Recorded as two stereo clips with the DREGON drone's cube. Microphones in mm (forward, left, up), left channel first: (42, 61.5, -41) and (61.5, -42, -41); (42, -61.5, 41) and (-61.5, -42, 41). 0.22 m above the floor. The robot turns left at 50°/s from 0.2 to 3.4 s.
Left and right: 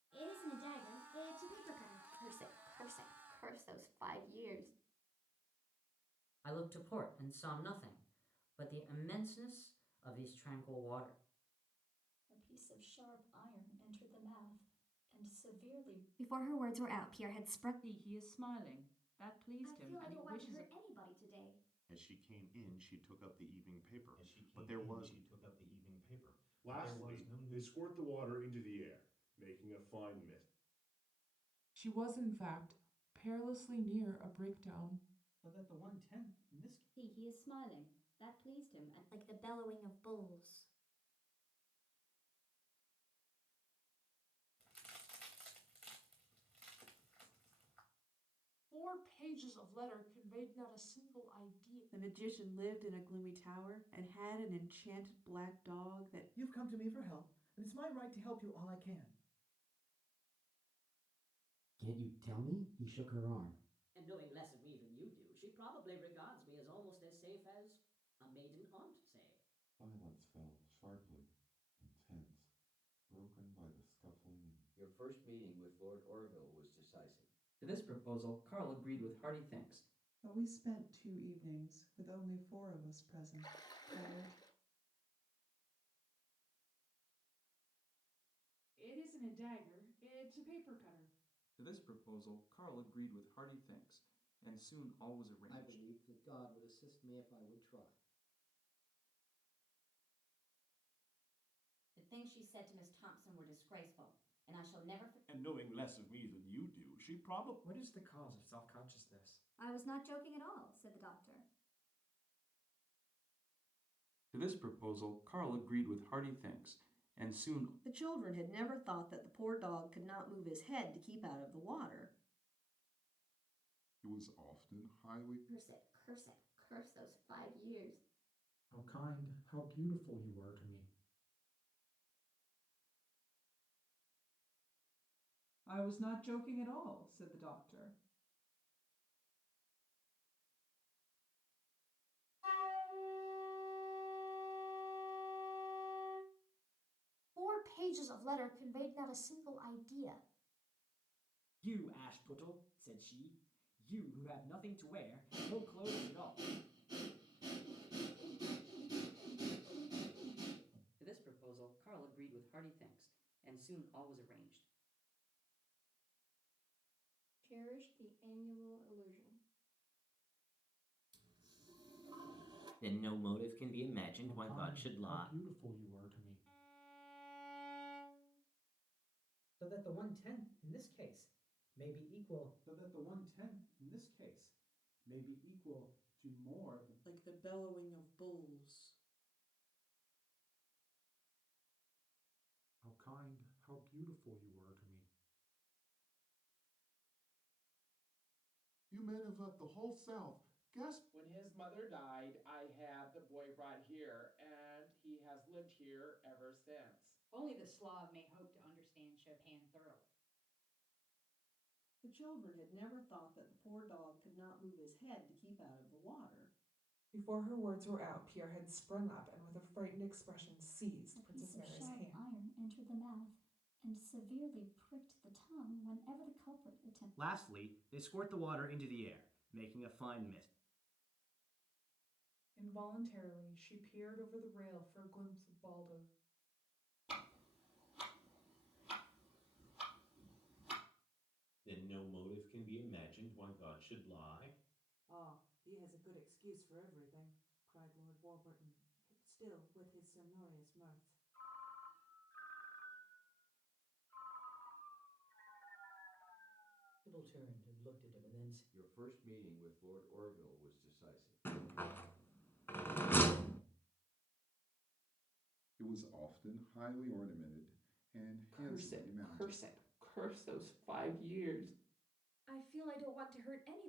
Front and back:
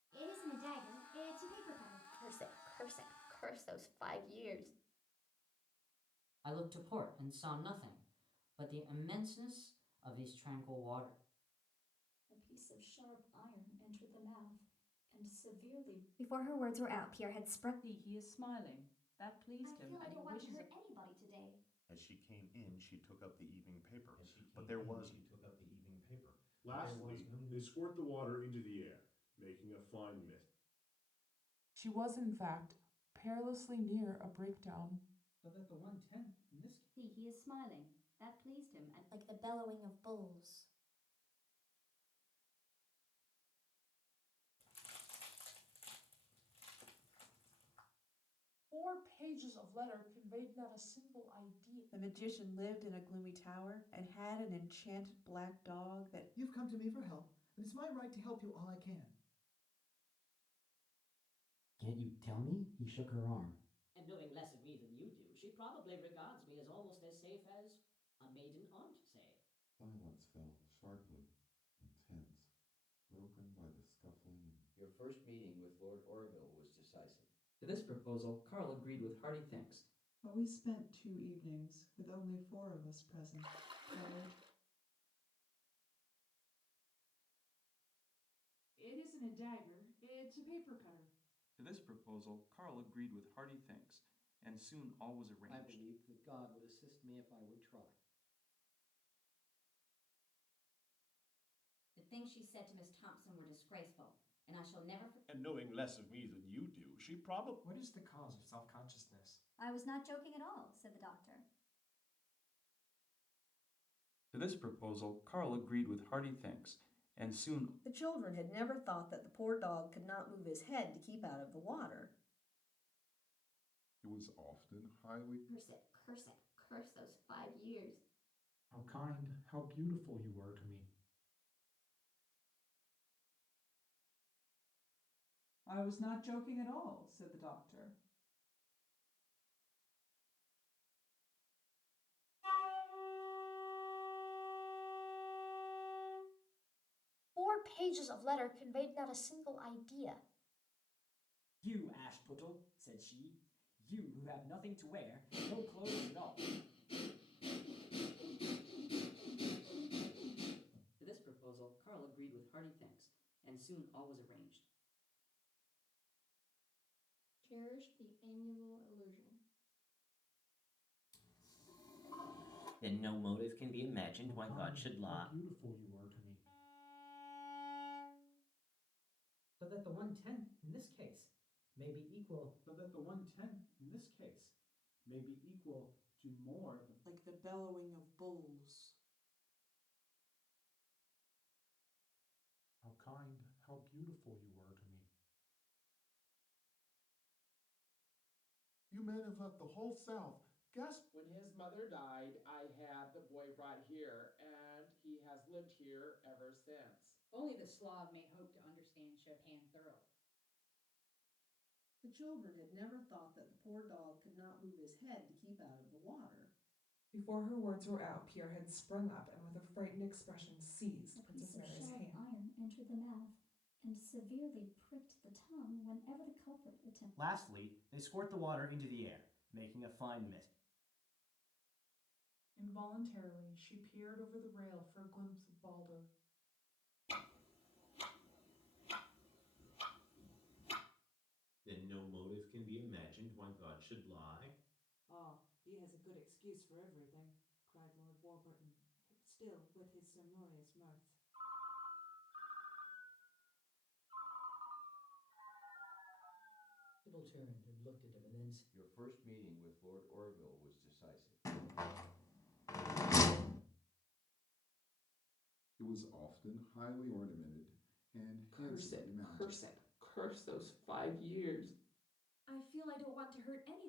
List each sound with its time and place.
0.1 s a woman speaking: 120° left, 2 m; by 2.0 s 25° left, 2 m
2.2 s a woman speaking: 35° right, 1.0 m; by 4.7 s 95° right, 1.0 m
6.4 s a man speaking: 165° left, 2.0 m
12.3 s a woman speaking: 5° left, 4.5 m
16.2 s a woman speaking: 15° left, 1.1 m
17.8 s a woman speaking: 20° left, 1.5 m
19.6 s a woman speaking: 170° left, 2 m
21.9 s a man speaking: 5° right, 1.0 m
24.2 s a man speaking: 5° left, 5 m
26.6 s a man speaking: 10° left, 4 m
31.8 s a woman speaking: 155° right, 1.2 m
35.4 s a man speaking: 10° left, 4.5 m
37.0 s a woman speaking: 110° left, 2.5 m
39.1 s a woman speaking: 170° left, 1.3 m
44.6 s a crack: 15° left, 3.5 m
48.7 s a woman speaking: straight behind, 1.5 m
51.9 s a woman speaking: 25° right, 1.1 m
56.4 s a man speaking: 30° left, 2.5 m
61.8 s a man speaking: 45° right, 1.7 m
64.0 s a man speaking: 10° right, 2.5 m
69.8 s a man speaking: straight ahead, 4.5 m
74.8 s a man speaking: 15° right, 4 m
77.6 s a man speaking: straight ahead, 3.5 m
80.2 s a woman speaking: 30° right, 3 m
83.3 s a splash: 145° left, 0.8 m
88.8 s a woman speaking: 10° left, 3.5 m
91.6 s a man speaking: 90° left, 1.4 m
95.5 s a man speaking: 95° left, 1.5 m
102.0 s a woman speaking: 25° right, 3.5 m
105.3 s a man speaking: 70° left, 1.1 m
107.6 s a man speaking: 35° left, 2 m
109.6 s a woman speaking: 40° left, 1.5 m
114.3 s a man speaking: 50° right, 1.0 m
117.8 s a woman speaking: 10° right, 1.0 m
124.0 s a man speaking: 30° left, 1.0 m
125.5 s a woman speaking: 35° right, 3 m
128.7 s a man speaking: 100° left, 2 m
135.7 s a woman speaking: 30° left, 1.3 m
142.4 s a flute: 5° right, 4.5 m
147.4 s a woman speaking: 95° right, 1.1 m
151.6 s a man speaking: 35° left, 1.3 m
155.3 s breathing: 30° right, 3.5 m
161.0 s a man speaking: straight ahead, 3 m
167.4 s a woman speaking: 10° right, 3.5 m
171.1 s a toilet flushing: 50° right, 1.5 m
172.8 s a man speaking: 40° left, 1.1 m
174.3 s a man speaking: 10° left, 4 m
176.5 s a violin: 25° left, 1.3 m
179.6 s a man speaking: 145° left, 3 m
182.7 s a man speaking: 30° right, 4 m
187.1 s a woman speaking: 125° left, 1.7 m
192.8 s a man speaking: 20° right, 1.3 m
198.9 s a man speaking: 15° right, 1.5 m
201.1 s a woman speaking: straight ahead, 4 m
207.3 s a woman speaking: 5° left, 4 m
212.0 s a woman speaking: 125° left, 3.5 m
217.1 s a woman speaking: 15° right, 4 m
221.2 s a woman speaking: 10° left, 4.5 m
227.2 s a man speaking: 160° right, 1.3 m
232.6 s a woman speaking: 15° left, 3.5 m
237.1 s ticking: 5° left, 4 m
241.7 s a man speaking: 125° left, 3.5 m
245.1 s a woman speaking: 35° right, 4 m
251.3 s a ringtone: 165° left, 1.6 m
257.1 s a man speaking: 10° right, 4.5 m
258.7 s a man speaking: 35° right, 1.3 m
261.4 s a rattle: 35° left, 0.8 m
265.8 s a man speaking: straight ahead, 2.5 m
268.5 s a woman speaking: 5° right, 3.5 m
272.5 s a woman speaking: 15° left, 3.5 m